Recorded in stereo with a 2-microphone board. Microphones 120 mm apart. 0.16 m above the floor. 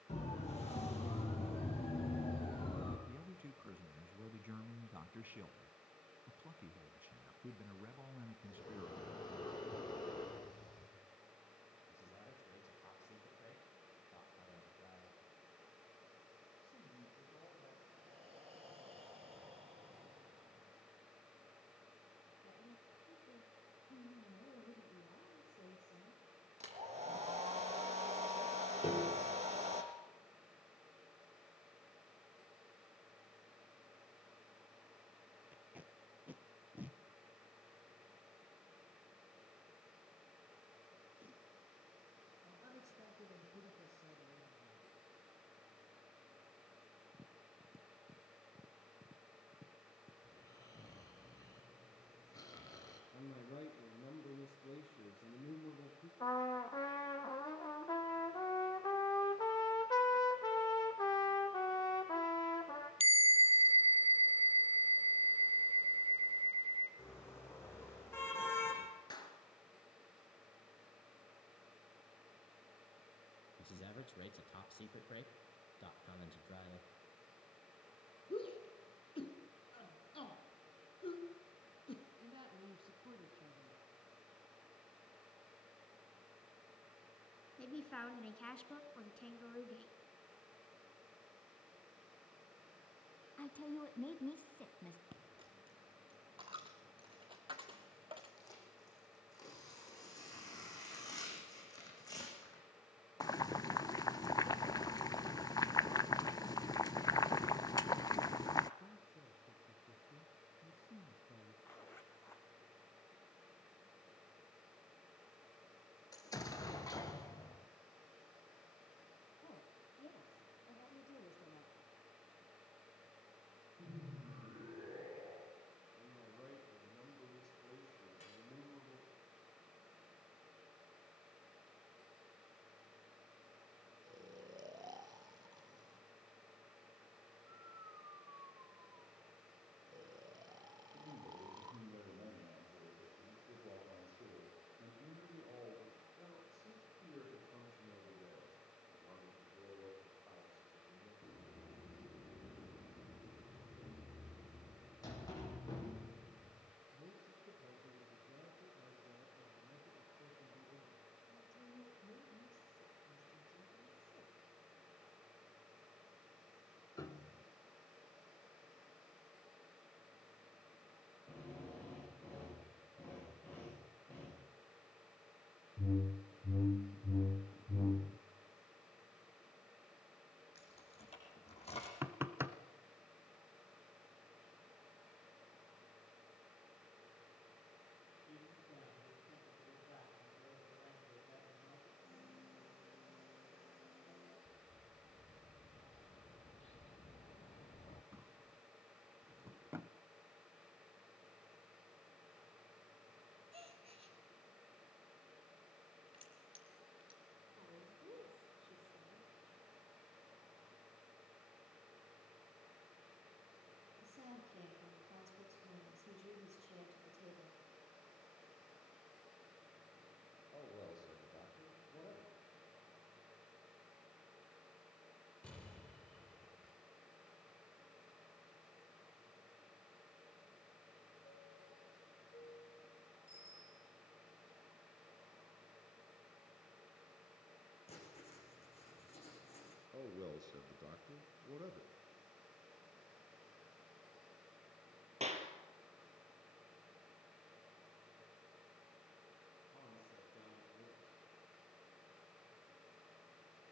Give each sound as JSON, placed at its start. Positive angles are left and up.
{"t": 0.1, "sound": "a siren", "side_deg": 65, "distance_m": 6.5}
{"t": 3.1, "sound": "a man speaking", "side_deg": -15, "distance_m": 1.0}
{"t": 8.4, "sound": "breathing", "side_deg": 35, "distance_m": 3.0}
{"t": 11.9, "sound": "a man speaking", "side_deg": 20, "distance_m": 7.5}
{"t": 16.6, "sound": "a man speaking", "side_deg": 50, "distance_m": 7.5}
{"t": 17.9, "sound": "breathing", "side_deg": -50, "distance_m": 2.5}
{"t": 22.4, "sound": "a woman speaking", "side_deg": 75, "distance_m": 4.5}
{"t": 26.6, "sound": "a hair dryer", "side_deg": -65, "distance_m": 3.0}
{"t": 28.8, "sound": "a piano", "side_deg": 50, "distance_m": 4.5}
{"t": 35.5, "sound": "tape being pulled", "side_deg": -15, "distance_m": 1.0}
{"t": 42.4, "sound": "a man speaking", "side_deg": -25, "distance_m": 3.0}
{"t": 47.1, "sound": "tapping", "side_deg": -20, "distance_m": 1.2}
{"t": 50.2, "sound": "snoring", "side_deg": 30, "distance_m": 3.0}
{"t": 53.1, "sound": "a man speaking", "side_deg": 55, "distance_m": 2.5}
{"t": 56.2, "sound": "a trumpet", "side_deg": 35, "distance_m": 1.9}
{"t": 63.0, "sound": "a bell", "side_deg": -55, "distance_m": 0.6}
{"t": 67.0, "sound": "a car horn", "side_deg": 20, "distance_m": 4.0}
{"t": 69.1, "sound": "a clap", "side_deg": 35, "distance_m": 2.5}
{"t": 73.6, "sound": "a man speaking", "side_deg": 50, "distance_m": 1.9}
{"t": 78.3, "sound": "a shout", "side_deg": 50, "distance_m": 1.9}
{"t": 82.2, "sound": "a woman speaking", "side_deg": -45, "distance_m": 2.0}
{"t": 87.6, "sound": "a man speaking", "side_deg": 10, "distance_m": 2.5}
{"t": 93.4, "sound": "a woman speaking", "side_deg": 15, "distance_m": 1.1}
{"t": 95.1, "sound": "a dropped coin", "side_deg": -45, "distance_m": 2.0}
{"t": 98.4, "sound": "tearing paper", "side_deg": 30, "distance_m": 6.0}
{"t": 103.2, "sound": "boiling", "side_deg": 30, "distance_m": 0.5}
{"t": 108.8, "sound": "a man speaking", "side_deg": 20, "distance_m": 2.0}
{"t": 111.7, "sound": "a zipper", "side_deg": 20, "distance_m": 2.0}
{"t": 116.1, "sound": "an explosion", "side_deg": 30, "distance_m": 1.8}
{"t": 119.4, "sound": "a woman speaking", "side_deg": 60, "distance_m": 5.5}
{"t": 123.8, "sound": "laughter", "side_deg": -40, "distance_m": 9.5}
{"t": 125.9, "sound": "a man speaking", "side_deg": 5, "distance_m": 6.5}
{"t": 128.1, "sound": "dripping", "side_deg": 65, "distance_m": 8.0}
{"t": 134.0, "sound": "snoring", "side_deg": -35, "distance_m": 0.7}
{"t": 140.9, "sound": "a man speaking", "side_deg": -55, "distance_m": 9.0}
{"t": 146.2, "sound": "a man speaking", "side_deg": -5, "distance_m": 9.5}
{"t": 151.2, "sound": "a sliding door", "side_deg": 30, "distance_m": 9.5}
{"t": 156.9, "sound": "a man speaking", "side_deg": -55, "distance_m": 5.0}
{"t": 161.3, "sound": "a woman speaking", "side_deg": 35, "distance_m": 7.0}
{"t": 167.0, "sound": "a piano", "side_deg": 30, "distance_m": 1.2}
{"t": 171.3, "sound": "a drill", "side_deg": 10, "distance_m": 9.5}
{"t": 175.8, "sound": "a whoosh", "side_deg": 30, "distance_m": 0.6}
{"t": 180.6, "sound": "keys jangling", "side_deg": 60, "distance_m": 5.0}
{"t": 182.0, "sound": "knocking", "side_deg": -20, "distance_m": 1.1}
{"t": 188.3, "sound": "a man speaking", "side_deg": 45, "distance_m": 9.5}
{"t": 192.0, "sound": "a piano", "side_deg": 50, "distance_m": 9.5}
{"t": 194.4, "sound": "a bird", "side_deg": 65, "distance_m": 1.7}
{"t": 198.1, "sound": "a drawer", "side_deg": -20, "distance_m": 0.7}
{"t": 203.5, "sound": "a gasp", "side_deg": -55, "distance_m": 2.5}
{"t": 206.1, "sound": "crushing", "side_deg": -45, "distance_m": 3.0}
{"t": 207.6, "sound": "a woman speaking", "side_deg": -55, "distance_m": 6.5}
{"t": 214.0, "sound": "a woman speaking", "side_deg": -60, "distance_m": 8.0}
{"t": 220.5, "sound": "a man speaking", "side_deg": 30, "distance_m": 6.0}
{"t": 225.4, "sound": "an explosion", "side_deg": 10, "distance_m": 5.5}
{"t": 231.2, "sound": "a chime", "side_deg": 70, "distance_m": 6.5}
{"t": 233.3, "sound": "a bicycle bell", "side_deg": 20, "distance_m": 4.0}
{"t": 237.9, "sound": "writing", "side_deg": 55, "distance_m": 7.0}
{"t": 239.9, "sound": "a man speaking", "side_deg": -30, "distance_m": 2.0}
{"t": 245.2, "sound": "a clap", "side_deg": -65, "distance_m": 2.5}
{"t": 249.7, "sound": "a man speaking", "side_deg": 50, "distance_m": 9.0}